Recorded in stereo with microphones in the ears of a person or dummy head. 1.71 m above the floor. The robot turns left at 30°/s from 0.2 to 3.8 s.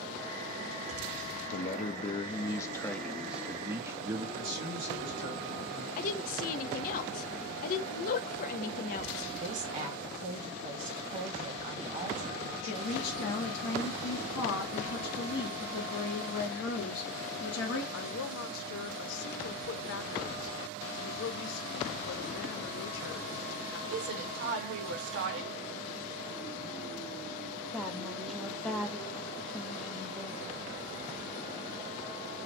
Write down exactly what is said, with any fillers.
The letter bearing these tidings had reached Vivica as soon as it was done. I didn't see anything else. I didn't look for anything else. This act the clergy placed cordial on the altar. It reached down a tiny pink paw and touched the leaf of the gray red rose, which every ideal monster a single foot backwards. You will be seen for the man of nature. Now isn't it time we were starting? Bad, Marjorie, bad.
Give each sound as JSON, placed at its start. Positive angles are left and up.
{"t": 1.5, "sound": "a man speaking", "azimuth_deg": 50, "distance_m": 0.6}
{"t": 4.3, "sound": "a man speaking", "side_deg": -45, "distance_m": 2.5}
{"t": 6.0, "sound": "a woman speaking", "side_deg": 50, "distance_m": 0.6}
{"t": 9.3, "sound": "a woman speaking", "side_deg": -30, "distance_m": 1.3}
{"t": 12.7, "sound": "a woman speaking", "side_deg": 70, "distance_m": 1.9}
{"t": 17.9, "sound": "a woman speaking", "side_deg": 70, "distance_m": 0.7}
{"t": 23.9, "sound": "a woman speaking", "side_deg": -70, "distance_m": 1.7}
{"t": 27.7, "sound": "a woman speaking", "side_deg": 0, "distance_m": 0.7}